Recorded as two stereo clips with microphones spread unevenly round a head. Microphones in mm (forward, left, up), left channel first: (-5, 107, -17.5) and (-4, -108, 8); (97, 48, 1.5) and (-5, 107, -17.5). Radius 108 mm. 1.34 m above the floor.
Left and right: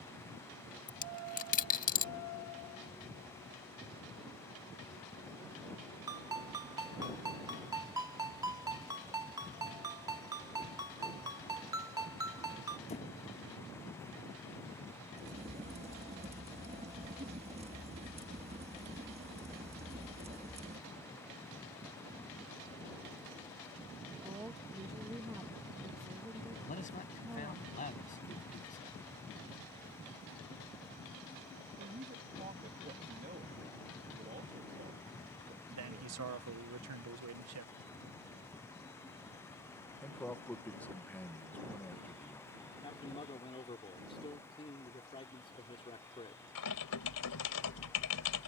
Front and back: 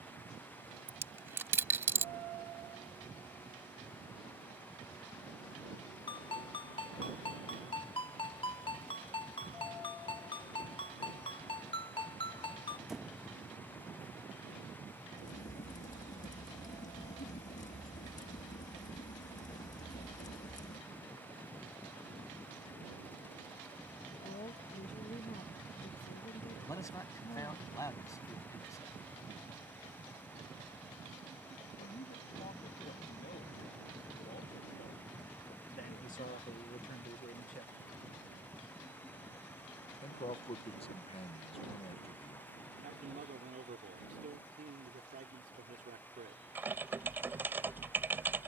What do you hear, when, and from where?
0.9 s a dropped coin: 85° left
6.1 s a ringtone: 25° right
12.9 s a squeak: 50° left
15.1 s a crack: 25° right
24.1 s a woman speaking: 10° right
26.7 s a man speaking: 30° left
31.8 s a man speaking: 30° right
35.7 s a man speaking: 75° right
40.0 s a man speaking: 10° left
42.8 s a man speaking: 160° left
46.5 s typing on a keyboard: 75° left